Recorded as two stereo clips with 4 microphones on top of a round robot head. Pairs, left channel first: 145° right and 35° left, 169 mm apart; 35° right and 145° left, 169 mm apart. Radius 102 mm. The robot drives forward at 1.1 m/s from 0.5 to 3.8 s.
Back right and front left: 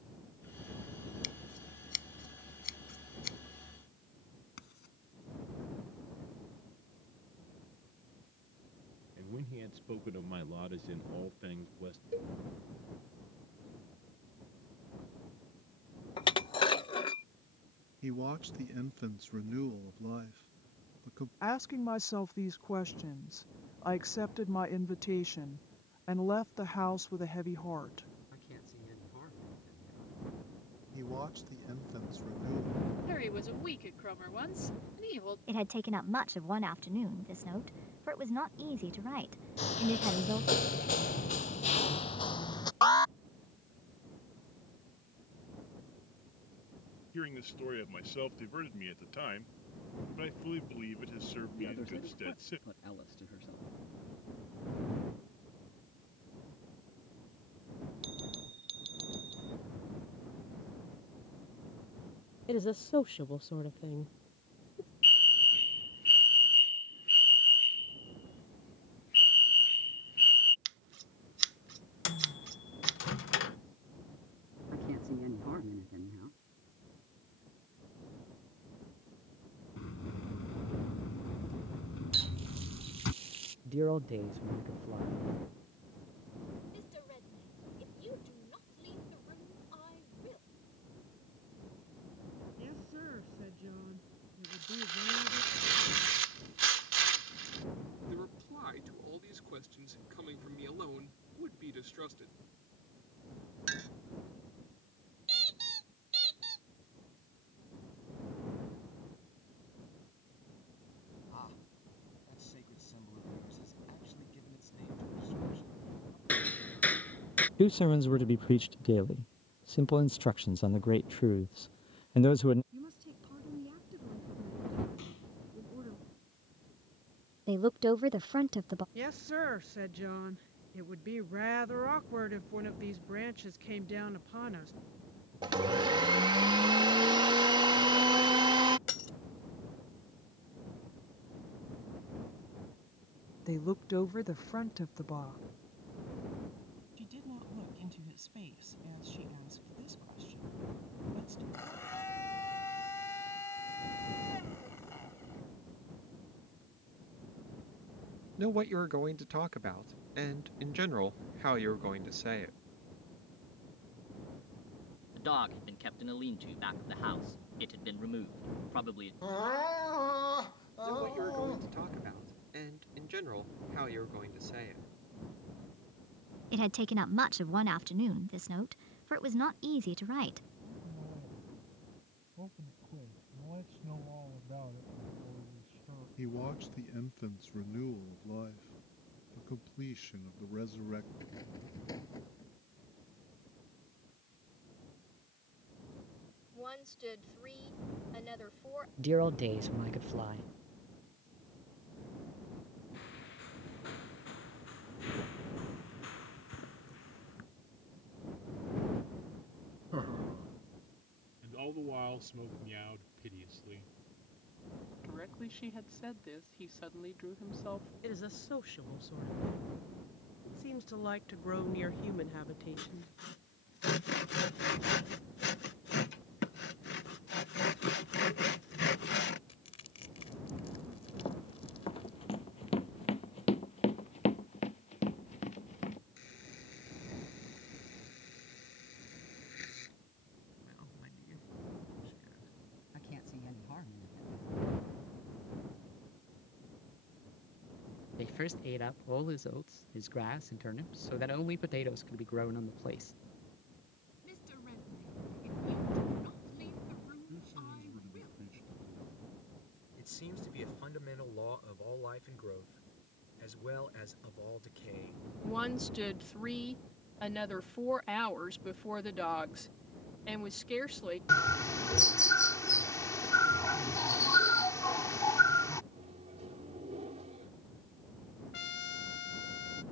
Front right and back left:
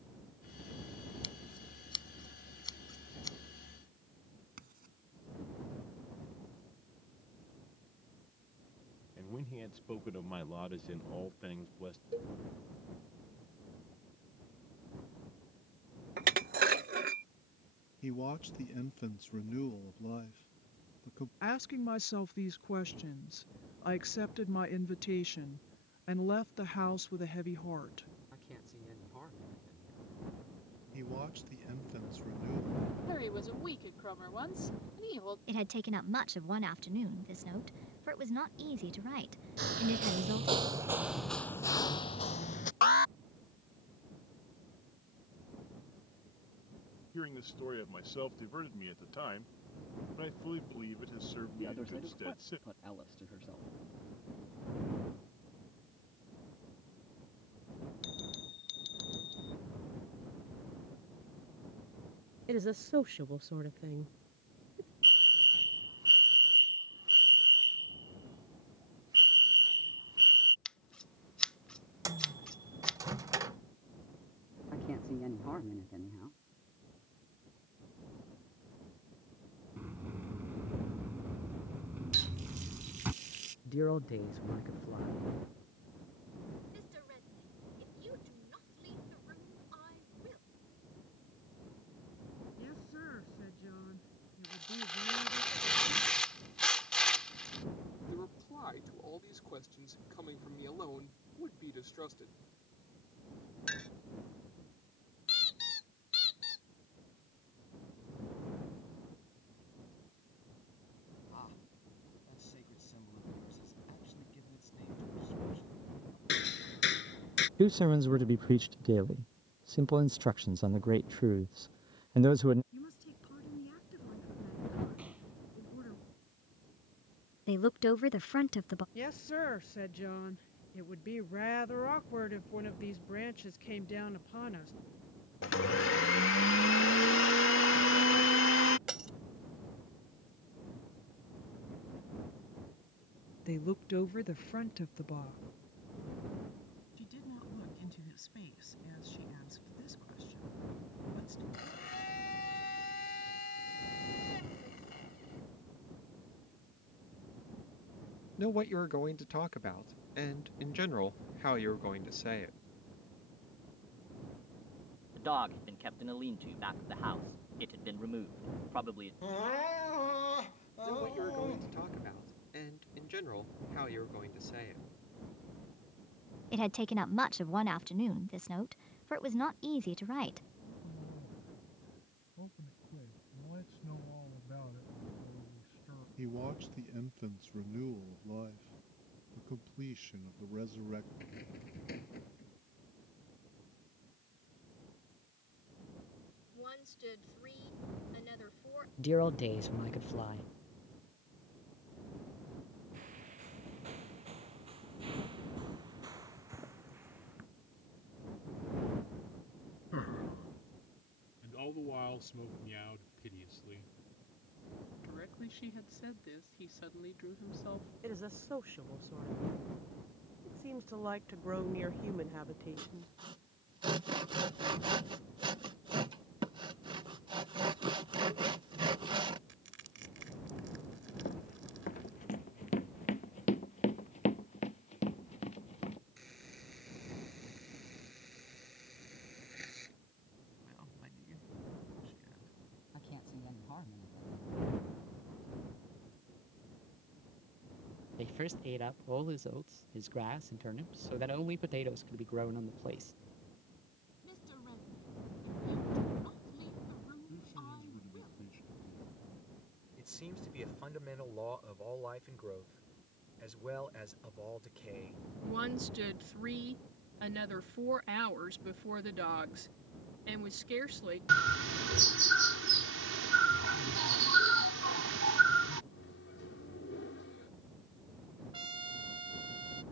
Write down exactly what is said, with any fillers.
And when he had spoken of my lot as in all things blessed, he watched the infant's renewal of life. But asking myself these questions, I accepted my invitation and left the house with a heavy heart. I can't see any harm in it. He watched the infant's renewal. Harry was a week at Cromer once, and he holds... It had taken up much of one afternoon, this note, for it was not easy to write. And it had resulted... Hearing this story of myself diverted me at the time, but I fully believe it has served me in good stead since. Put Alice to herself. It is a sociable sort of thing. I can't see any harm in it anyhow. Dear old days when I could fly. Mister Redmayne, if you do not leave the room, I will. Yes, sir, said John. It would be rather... The reply to all these questions, coming from me alone, would be distrusted. Ah, that sacred symbol of yours has actually given its name to persuasion. Two sermons were to be preached daily, simple instructions on the great truths, and those who had... You must take part in the active life in order. They looked over the front of the box. Yes, sir, said John. It would be rather awkward if one of these branches came down upon us. They looked over the front of the box. She did not look into his face as she asked this question. But still... Know what you're going to talk about, and, in general, how you're going to say it. The dog had been kept in a lean-to back of the house. It had been removed. Probably... Know what you're going to talk about, and, in general, how you're going to say it. It had taken up much of one afternoon, this note, for it was not easy to write. Open it quick, and let's know all about it before we start. He watched the infant's renewal of life, the completion of the resurrection. One stood three, another four. Dear old days when I could fly. And all the while Smoke meowed piteously. Directly she had said this, he suddenly drew himself... It is a sociable sort of thing. It seems to like to grow near human habitation. They first ate up all his oats, his grass and turnips, so that only potatoes could be grown on the place. Mister Redmayne, if you do not leave the room, I will. It seems to be a fundamental law of all life and growth, as well as of all decay. One stood three, another four hours before the dogs, and was scarcely...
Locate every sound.
1.2 s scissors: 100° right; by 3.4 s 105° right
4.6 s writing: 175° right
9.2 s a man speaking: 50° left
12.1 s a cowbell: 80° left
16.2 s dishes clattering: 160° left
18.0 s a man speaking: 10° left
21.4 s a woman speaking: 70° right
28.3 s a man speaking: 125° right
30.9 s a man speaking: 105° left
33.1 s a woman speaking: 105° right
35.5 s a woman speaking: 115° left
39.6 s footsteps: 165° left; by 42.7 s 80° right
42.8 s an alarm: 75° right
47.1 s a man speaking: 105° right
51.6 s a man speaking: 120° right
58.0 s a bell: 20° right
62.5 s a woman speaking: 160° left
65.0 s a fire alarm: 150° right
70.7 s scissors: 50° left
72.0 s a microwave: 145° right
74.7 s a man speaking: 45° left
79.8 s a sliding door: 135° right
82.1 s a running tap: 95° left
83.7 s a man speaking: 20° right
86.7 s a woman speaking: 160° left
92.6 s a woman speaking: 15° right
94.4 s tearing paper: 50° left
98.0 s a man speaking: 35° left
103.7 s a clink: 50° left
105.3 s a squeak: 20° right
111.3 s a man speaking: 90° right
116.3 s hammering: 60° right
117.6 s a man speaking: 170° right
122.7 s a woman speaking: 30° right
125.0 s a gunshot: 135° right
127.5 s a woman speaking: 30° right
128.9 s a woman speaking: 5° left
135.4 s a blender: 30° right
138.9 s breaking glass: 130° right
143.5 s a woman speaking: 75° right
147.0 s a woman speaking: 20° right
151.5 s a blender: 70° right
158.4 s a man speaking: 5° left
165.2 s a man speaking: 140° right
169.2 s crying: 80° right
170.8 s a man speaking: straight ahead
176.5 s a woman speaking: 50° left
180.6 s a man speaking: 15° right
186.2 s a man speaking: 170° right
191.2 s a rattle: 75° right
196.5 s a woman speaking: 55° right
199.0 s a man speaking: straight ahead
202.9 s footsteps: 170° right; by 207.5 s 135° right
209.9 s laughter: 30° right
211.4 s a man speaking: straight ahead
215.0 s a woman speaking: 60° right
218.0 s a woman speaking: 140° right
222.8 s sawing: 155° right
229.5 s crushing: 155° left
231.2 s running footsteps: 80° right; by 236.0 s 90° right
236.2 s a buzzer: 125° right
240.6 s a man speaking: 130° right
242.9 s a man speaking: 100° right
248.2 s a man speaking: 170° right
254.2 s a woman speaking: 105° right
257.3 s a man speaking: 5° left
260.0 s a man speaking: 130° right
265.4 s a woman speaking: 130° left
271.3 s a bird: 145° left
275.9 s a microwave: 20° right
278.5 s a trumpet: 155° right